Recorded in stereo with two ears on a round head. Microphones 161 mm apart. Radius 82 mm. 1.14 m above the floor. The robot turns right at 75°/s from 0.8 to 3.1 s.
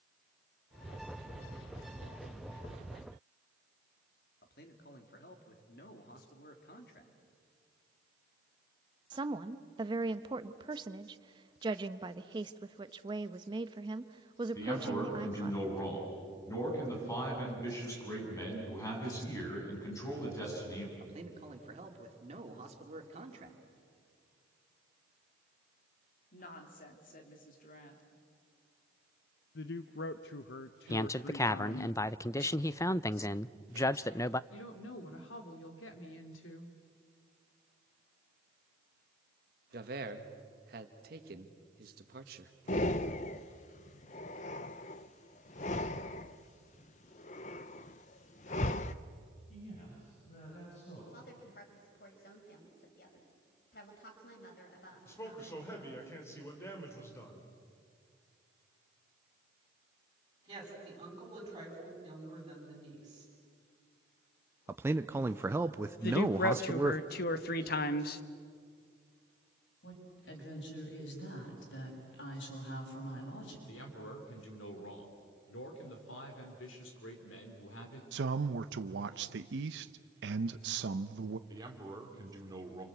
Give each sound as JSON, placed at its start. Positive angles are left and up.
{"t": 4.4, "sound": "a man speaking", "side_deg": 55, "distance_m": 2.5}
{"t": 9.1, "sound": "a woman speaking", "side_deg": -25, "distance_m": 0.9}
{"t": 14.6, "sound": "a man speaking", "side_deg": 20, "distance_m": 7.5}
{"t": 21.0, "sound": "a man speaking", "side_deg": -35, "distance_m": 3.0}
{"t": 26.3, "sound": "a woman speaking", "side_deg": 55, "distance_m": 3.5}
{"t": 29.6, "sound": "a man speaking", "side_deg": 70, "distance_m": 0.7}
{"t": 30.9, "sound": "a man speaking", "side_deg": 20, "distance_m": 0.5}
{"t": 34.5, "sound": "a woman speaking", "side_deg": 85, "distance_m": 2.5}
{"t": 39.7, "sound": "a man speaking", "side_deg": -55, "distance_m": 1.8}
{"t": 42.7, "sound": "breathing", "side_deg": 45, "distance_m": 0.7}
{"t": 49.5, "sound": "a man speaking", "side_deg": 45, "distance_m": 6.0}
{"t": 51.1, "sound": "a woman speaking", "side_deg": 60, "distance_m": 5.0}
{"t": 55.0, "sound": "a man speaking", "side_deg": 15, "distance_m": 4.0}
{"t": 60.5, "sound": "a woman speaking", "side_deg": -25, "distance_m": 10.0}
{"t": 64.7, "sound": "a man speaking", "side_deg": -15, "distance_m": 0.6}
{"t": 66.0, "sound": "a man speaking", "side_deg": 65, "distance_m": 1.3}
{"t": 69.8, "sound": "a woman speaking", "side_deg": 70, "distance_m": 6.5}
{"t": 73.7, "sound": "a man speaking", "side_deg": 85, "distance_m": 3.5}
{"t": 78.1, "sound": "a man speaking", "side_deg": -80, "distance_m": 0.8}
{"t": 81.5, "sound": "a man speaking", "side_deg": -25, "distance_m": 3.5}